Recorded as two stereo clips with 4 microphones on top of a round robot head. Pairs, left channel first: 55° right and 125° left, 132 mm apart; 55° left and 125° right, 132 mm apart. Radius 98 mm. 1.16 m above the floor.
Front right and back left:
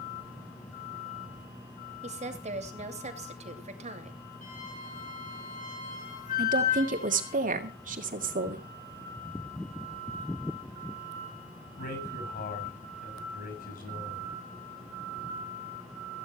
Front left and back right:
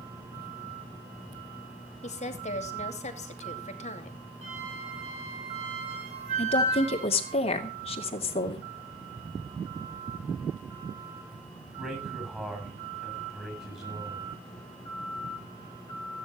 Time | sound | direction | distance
2.0 | a woman speaking | 90° left | 2.5 m
4.4 | a flute | 80° right | 7 m
6.4 | a woman speaking | 100° left | 2.5 m
11.8 | a man speaking | 40° right | 7 m